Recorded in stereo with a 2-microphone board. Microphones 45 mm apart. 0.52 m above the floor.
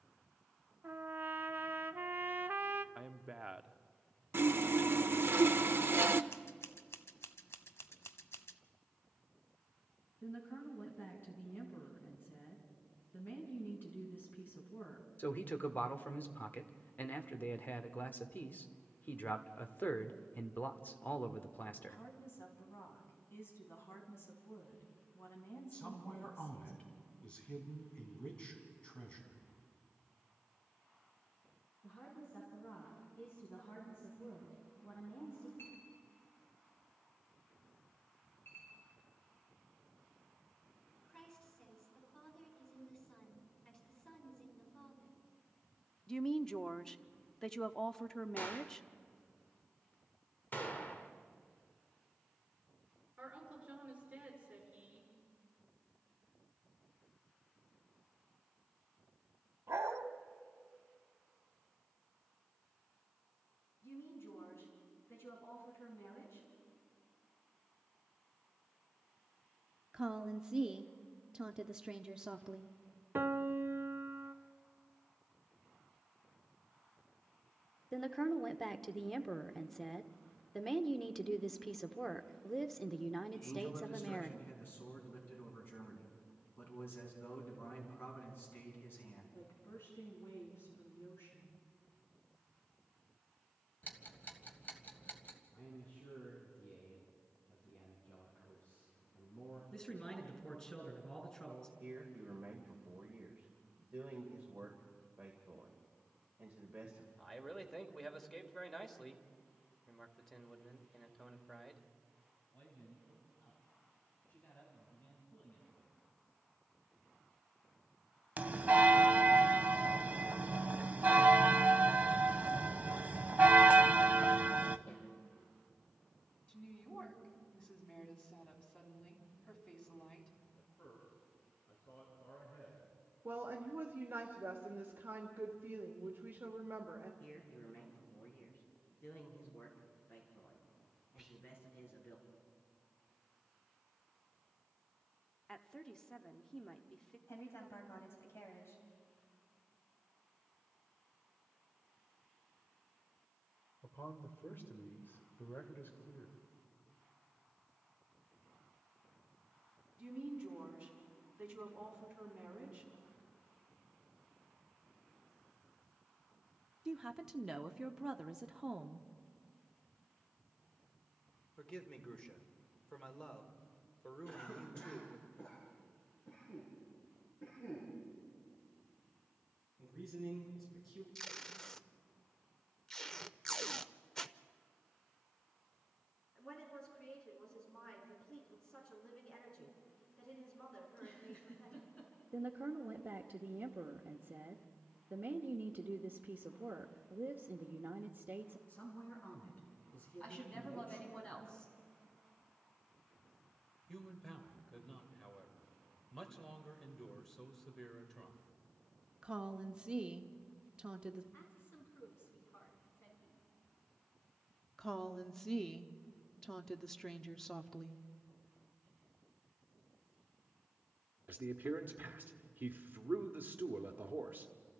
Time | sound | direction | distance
0.8 | a trumpet | 55° right (ahead or behind) | 0.6 m
3.0 | a man speaking | 20° right (ahead or behind) | 0.7 m
4.3 | sawing | 60° right (ahead or behind) | 0.6 m
6.3 | scissors | 80° left | 0.8 m
10.2 | a woman speaking | 50° left (ahead or behind) | 4.5 m
15.2 | a man speaking | 40° left (ahead or behind) | 1.2 m
21.8 | a woman speaking | 65° left (ahead or behind) | 4 m
25.7 | a woman speaking | 25° left (ahead or behind) | 4.5 m
31.8 | a woman speaking | 60° left (ahead or behind) | 5.5 m
35.6 | a clink | 70° left (ahead or behind) | 9 m
41.0 | a woman speaking | 25° left (ahead or behind) | 5 m
46.1 | a woman speaking | 10° left (ahead or behind) | 0.7 m
48.4 | a gunshot | 40° left (ahead or behind) | 1.5 m
53.2 | a woman speaking | 25° right (ahead or behind) | 6.5 m
59.7 | a dog barking | 90° right | 1.5 m
63.8 | a woman speaking | 75° left (ahead or behind) | 6 m
69.9 | a woman speaking | 20° right (ahead or behind) | 0.7 m
73.2 | a piano | 55° right (ahead or behind) | 0.8 m
77.9 | a woman speaking | 5° left (ahead or behind) | 0.9 m
83.3 | a man speaking | 50° left (ahead or behind) | 5.5 m
89.3 | a woman speaking | 75° left (ahead or behind) | 5.5 m
93.8 | ticking | 40° left (ahead or behind) | 1.9 m
95.5 | a man speaking | 40° left (ahead or behind) | 4 m
99.7 | a man speaking | 20° left (ahead or behind) | 6 m
101.8 | a man speaking | 25° right (ahead or behind) | 2 m
107.2 | a man speaking | 10° left (ahead or behind) | 1.8 m
112.5 | a man speaking | 40° left (ahead or behind) | 4 m
118.4 | a bell | 35° right (ahead or behind) | 0.8 m
124.9 | a snare drum | 45° left (ahead or behind) | 9.5 m
126.5 | a woman speaking | 25° left (ahead or behind) | 4 m
130.6 | a man speaking | 75° left (ahead or behind) | 5 m
133.2 | a woman speaking | 50° right (ahead or behind) | 1.4 m
137.2 | a man speaking | 60° left (ahead or behind) | 6 m
141.2 | whispering | 5° right (ahead or behind) | 1.4 m
145.5 | a woman speaking | 15° left (ahead or behind) | 1.2 m
147.3 | a woman speaking | 75° left (ahead or behind) | 3 m
153.8 | a man speaking | 50° left (ahead or behind) | 2.5 m
160.0 | a woman speaking | 25° right (ahead or behind) | 5.5 m
166.8 | a woman speaking | 15° right (ahead or behind) | 0.8 m
171.6 | a man speaking | 20° left (ahead or behind) | 1.9 m
174.2 | a cough | 60° left (ahead or behind) | 7 m
179.8 | a man speaking | centre (ahead or behind) | 8.5 m
181.2 | tape being pulled | 15° left (ahead or behind) | 0.6 m
186.3 | a woman speaking | 20° left (ahead or behind) | 6.5 m
190.8 | a giggle | 30° left (ahead or behind) | 5.5 m
192.3 | a woman speaking | 40° right (ahead or behind) | 1.0 m
198.7 | a woman speaking | 40° left (ahead or behind) | 5.5 m
200.2 | a woman speaking | 20° left (ahead or behind) | 5 m
203.9 | a man speaking | 10° left (ahead or behind) | 2.5 m
209.2 | a woman speaking | 25° right (ahead or behind) | 1.1 m
211.3 | a woman speaking | 65° left (ahead or behind) | 5.5 m
214.8 | a woman speaking | 10° left (ahead or behind) | 0.8 m
221.3 | a man speaking | 50° right (ahead or behind) | 1.2 m